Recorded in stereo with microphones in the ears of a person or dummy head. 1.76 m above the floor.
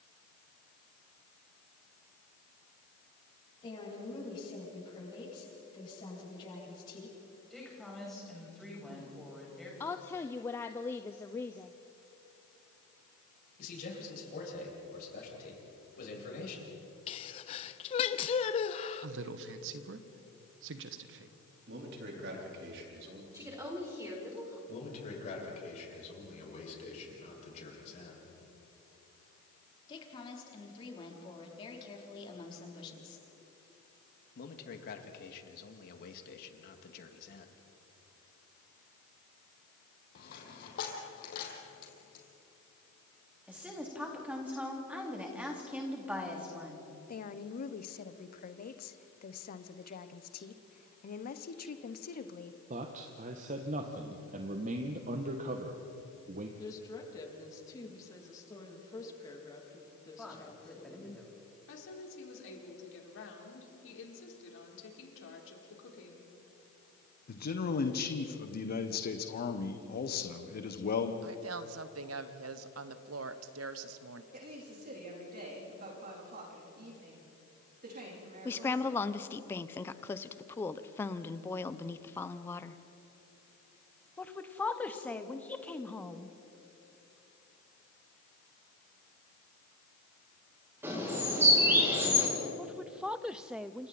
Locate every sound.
3.6 s a woman speaking: 30° left (ahead or behind), 10 m
7.5 s a woman speaking: centre (ahead or behind), 7.5 m
9.8 s a woman speaking: 15° left (ahead or behind), 0.7 m
13.6 s a man speaking: 55° left (ahead or behind), 8 m
17.1 s a sneeze: 40° left (ahead or behind), 1.1 m
19.0 s a man speaking: 70° right (ahead or behind), 1.2 m
21.7 s a man speaking: 65° right (ahead or behind), 4.5 m
23.3 s a woman speaking: 15° right (ahead or behind), 4.5 m
24.7 s a man speaking: 45° left (ahead or behind), 7 m
29.9 s a woman speaking: 30° left (ahead or behind), 4 m
34.4 s a man speaking: 55° left (ahead or behind), 2.5 m
40.1 s a dropped coin: 60° left (ahead or behind), 4 m
43.5 s a woman speaking: 5° right (ahead or behind), 3 m
47.1 s a woman speaking: 50° left (ahead or behind), 1.1 m
52.7 s a man speaking: 40° right (ahead or behind), 1.3 m
56.6 s a woman speaking: 25° left (ahead or behind), 3 m
60.2 s a man speaking: 5° left (ahead or behind), 4 m
61.7 s a woman speaking: 80° left, 4 m
67.3 s a man speaking: 50° left (ahead or behind), 1.5 m
71.2 s a woman speaking: 85° right, 1.3 m
74.3 s a woman speaking: 45° right (ahead or behind), 4 m
78.5 s a woman speaking: 15° left (ahead or behind), 0.8 m
84.2 s a woman speaking: 10° left (ahead or behind), 1.3 m
90.8 s a bird: 15° right (ahead or behind), 8 m
92.6 s a woman speaking: 5° right (ahead or behind), 0.6 m